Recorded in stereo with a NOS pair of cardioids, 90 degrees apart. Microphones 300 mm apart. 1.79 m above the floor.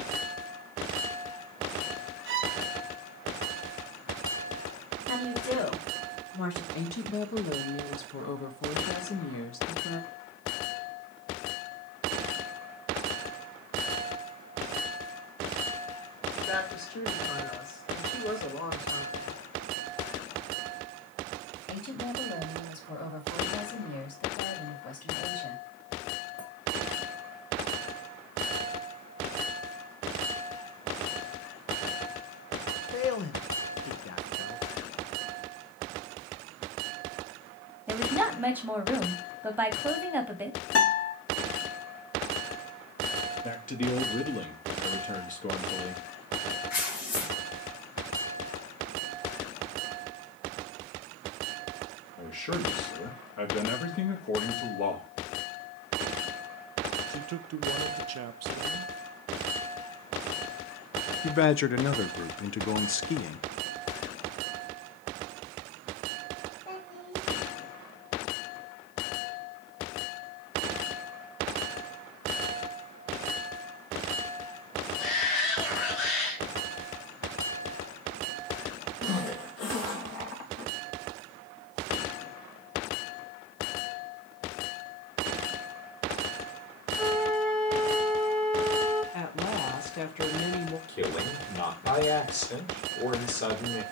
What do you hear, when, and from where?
2.3 s a violin: 40° right, 0.8 m
5.1 s a woman speaking: 65° left, 4 m
6.7 s a woman speaking: 45° left, 1.5 m
16.4 s a woman speaking: 65° left, 3.5 m
21.7 s a woman speaking: 55° left, 3.5 m
26.4 s a clink: 55° left, 4 m
32.9 s a man speaking: 50° left, 1.1 m
37.9 s a woman speaking: 5° right, 1.4 m
40.8 s a guitar: 45° left, 2.5 m
43.4 s a man speaking: 25° left, 1.3 m
46.7 s tearing paper: 60° left, 3 m
52.2 s a man speaking: 55° left, 3 m
57.1 s a man speaking: 60° right, 0.6 m
61.2 s a man speaking: 45° left, 0.6 m
66.7 s a child speaking: 35° left, 3 m
75.0 s a shout: 65° left, 4 m
79.0 s a zipper: 55° left, 3 m
87.0 s a flute: straight ahead, 1.5 m
89.1 s a woman speaking: 65° left, 1.6 m
90.9 s a man speaking: 35° left, 2.5 m